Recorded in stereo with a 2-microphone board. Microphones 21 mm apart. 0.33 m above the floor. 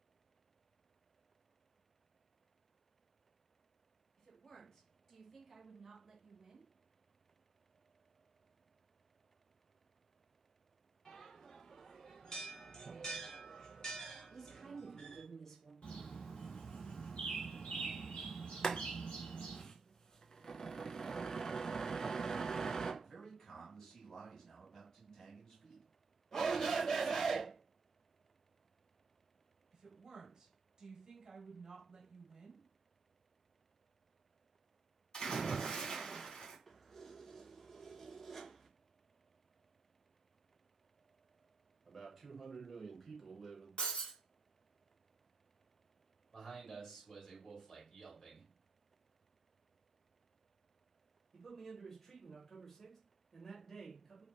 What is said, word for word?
If it weren't, do you think I would not let you win? It is kind of you to give me this one. Very calm to see Lottie's now about to tag his feet. If it weren't, do you think I would not let you win? About two hundred million people live in... Behind us was a wolf-like yelping. He put me under his treatment October sixth, and that day, a couple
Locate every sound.
4.2 s a woman speaking: 40° left (ahead or behind), 1.3 m; by 6.7 s 25° right (ahead or behind), 1.2 m
11.1 s a bell: 30° left (ahead or behind), 1.2 m
14.3 s a woman speaking: 10° left (ahead or behind), 0.9 m
15.8 s a bird: 80° left, 1.2 m
18.6 s boiling: 35° left (ahead or behind), 0.5 m
23.0 s a man speaking: 30° left (ahead or behind), 1.9 m
26.3 s a shout: 25° left (ahead or behind), 1.8 m
29.7 s a woman speaking: 40° right (ahead or behind), 1.2 m
35.1 s a splash: 40° left (ahead or behind), 2.5 m
36.7 s keys jangling: 10° left (ahead or behind), 0.6 m
41.9 s a man speaking: 5° left (ahead or behind), 1.2 m
43.8 s breaking glass: 75° left (ahead or behind), 1.2 m
46.3 s a man speaking: 35° left (ahead or behind), 1.8 m
51.3 s a man speaking: 15° left (ahead or behind), 1.1 m